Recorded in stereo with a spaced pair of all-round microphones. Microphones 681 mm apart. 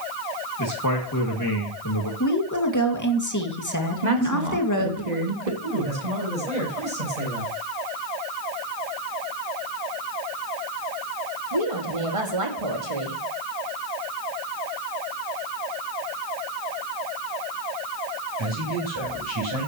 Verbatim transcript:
It's quite clear to me from the book. We will go and see, he said, and off they rode. The food has come out of this lair twice since they left. We don't any of us like poetry. As he did so, she sank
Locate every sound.
0.6 s a man speaking: 25° left (ahead or behind), 2.5 m
2.2 s a woman speaking: 25° left (ahead or behind), 2.5 m
4.0 s a woman speaking: 90° right, 3.5 m
5.6 s a man speaking: 65° right (ahead or behind), 8 m
11.5 s a woman speaking: 50° right (ahead or behind), 2.5 m
18.4 s a man speaking: 45° right (ahead or behind), 8.5 m